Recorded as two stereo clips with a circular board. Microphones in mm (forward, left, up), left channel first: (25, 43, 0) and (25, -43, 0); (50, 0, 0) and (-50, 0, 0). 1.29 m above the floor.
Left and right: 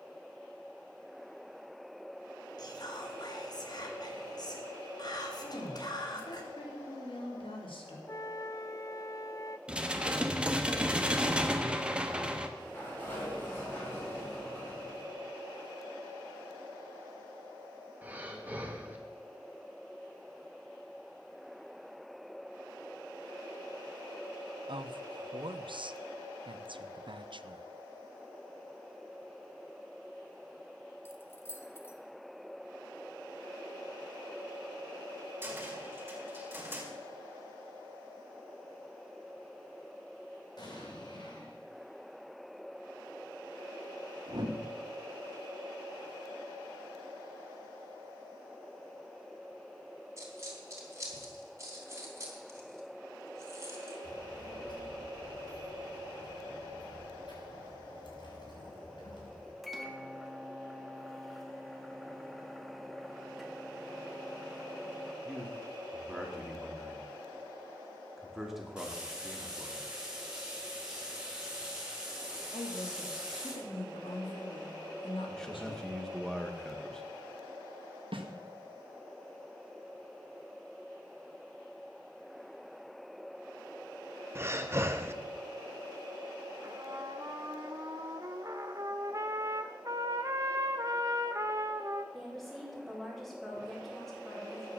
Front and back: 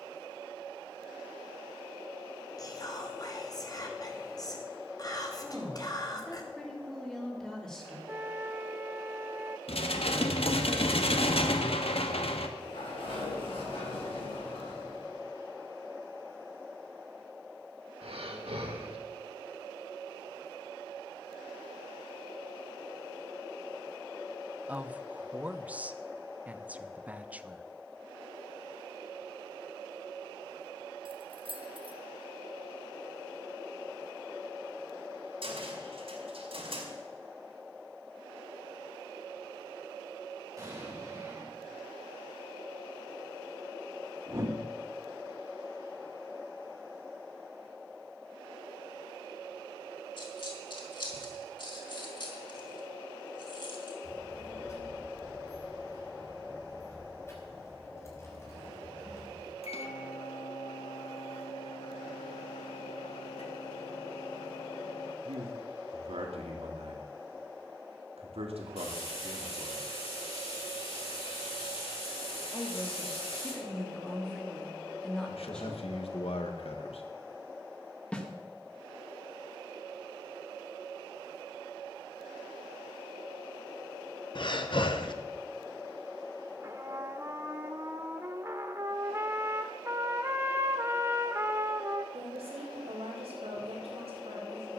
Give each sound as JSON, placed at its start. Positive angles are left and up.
{"t": 2.6, "sound": "whispering", "azimuth_deg": 50, "distance_m": 2.5}
{"t": 5.4, "sound": "a woman speaking", "azimuth_deg": 85, "distance_m": 4.0}
{"t": 8.1, "sound": "a flute", "azimuth_deg": 120, "distance_m": 0.5}
{"t": 9.7, "sound": "dishes clattering", "azimuth_deg": -10, "distance_m": 1.3}
{"t": 12.6, "sound": "a sliding door", "azimuth_deg": 25, "distance_m": 5.5}
{"t": 18.0, "sound": "breathing", "azimuth_deg": -160, "distance_m": 1.9}
{"t": 24.7, "sound": "a woman speaking", "azimuth_deg": -105, "distance_m": 0.7}
{"t": 31.1, "sound": "keys jangling", "azimuth_deg": 150, "distance_m": 1.3}
{"t": 35.4, "sound": "a cupboard door", "azimuth_deg": -155, "distance_m": 4.5}
{"t": 40.6, "sound": "an explosion", "azimuth_deg": 125, "distance_m": 6.5}
{"t": 44.3, "sound": "a whoosh", "azimuth_deg": -120, "distance_m": 2.0}
{"t": 50.2, "sound": "a dropped coin", "azimuth_deg": -35, "distance_m": 3.0}
{"t": 54.0, "sound": "a child speaking", "azimuth_deg": 60, "distance_m": 5.0}
{"t": 59.6, "sound": "a microwave", "azimuth_deg": 0, "distance_m": 1.7}
{"t": 65.2, "sound": "a man speaking", "azimuth_deg": 180, "distance_m": 2.5}
{"t": 68.8, "sound": "frying", "azimuth_deg": -10, "distance_m": 6.0}
{"t": 72.5, "sound": "a woman speaking", "azimuth_deg": 80, "distance_m": 3.0}
{"t": 75.3, "sound": "a man speaking", "azimuth_deg": 5, "distance_m": 1.9}
{"t": 78.1, "sound": "a snare drum", "azimuth_deg": -80, "distance_m": 1.8}
{"t": 84.3, "sound": "breathing", "azimuth_deg": -30, "distance_m": 1.0}
{"t": 86.6, "sound": "a trumpet", "azimuth_deg": -130, "distance_m": 1.3}
{"t": 92.1, "sound": "a woman speaking", "azimuth_deg": 180, "distance_m": 4.0}